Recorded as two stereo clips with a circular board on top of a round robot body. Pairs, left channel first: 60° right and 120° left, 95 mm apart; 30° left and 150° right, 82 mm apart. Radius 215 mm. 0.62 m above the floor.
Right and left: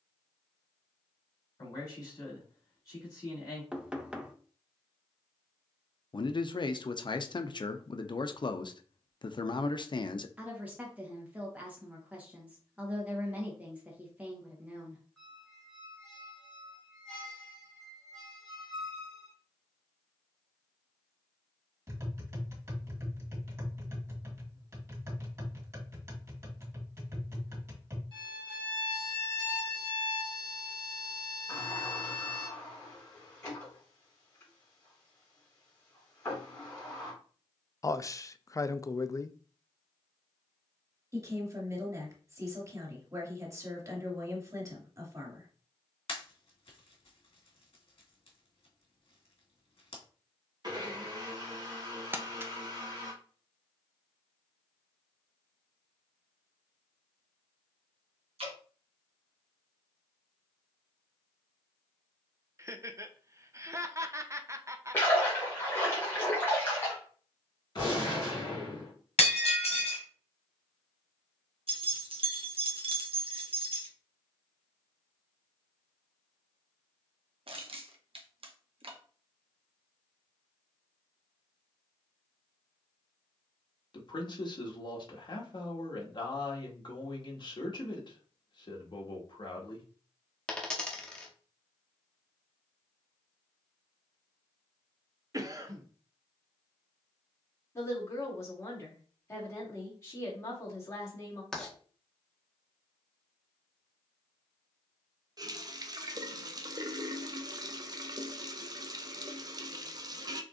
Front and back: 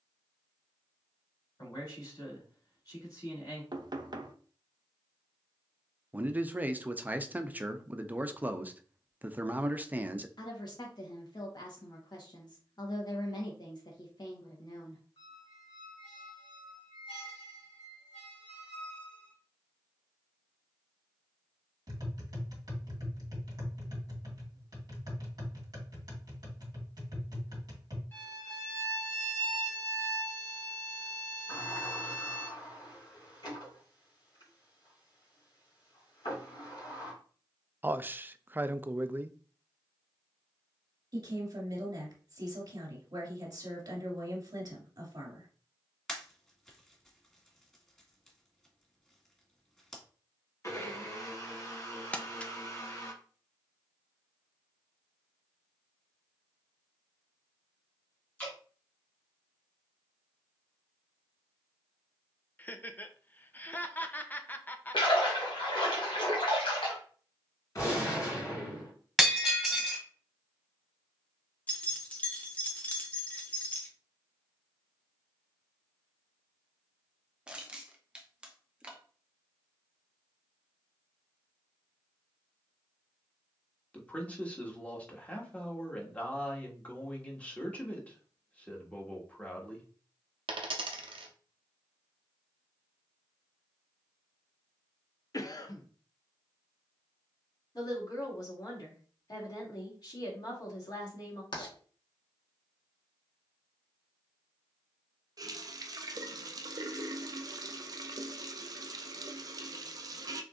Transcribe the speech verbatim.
From where she stood, she could see an ang- When it is raised to its highest temperature with the doors closed, the thermometer stands. Out of respect to him, Philip asked no more questions, although there were many things that he fain would have known. Hush, cried Uncle Wiggily. He came from Middle Neck, Cecil County, where he had served under William Flintham, a farmer. The princess has lost a half hour, and I am going in search of it, said Bobo proudly. The little girl was a wonder. Evidently, she had muffled his last name.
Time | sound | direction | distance
1.6 | a man speaking | 10° right | 3.5 m
3.7 | knocking | 160° right | 1.0 m
6.1 | a man speaking | 85° right | 0.8 m
10.4 | a woman speaking | 45° left | 1.5 m
15.2 | a squeak | 25° left | 1.7 m
21.9 | tapping | straight behind | 2 m
28.1 | a violin | 90° left | 2 m
31.5 | a sliding door | 5° left | 3 m
37.8 | a man speaking | 95° right | 0.6 m
41.1 | a woman speaking | 175° left | 2.5 m
46.1 | a pop | 50° right | 2.5 m
50.6 | a blender | 80° left | 1.9 m
52.1 | crumpling | 85° left | 0.9 m
58.4 | dripping | 105° left | 1.7 m
62.6 | laughter | 85° left | 0.9 m
64.9 | a splash | 10° left | 1.6 m
67.8 | a gunshot | 15° right | 3.5 m
69.2 | breaking glass | 55° right | 1.6 m
71.7 | keys jangling | 105° left | 1.3 m
77.5 | crushing | 135° left | 1.1 m
83.9 | a man speaking | 40° right | 1.8 m
90.5 | a dropped coin | 140° right | 0.6 m
95.3 | a cough | 70° left | 1.1 m
97.8 | a woman speaking | straight ahead | 3 m
101.5 | writing | 25° left | 1.6 m
105.4 | a running tap | 170° left | 0.6 m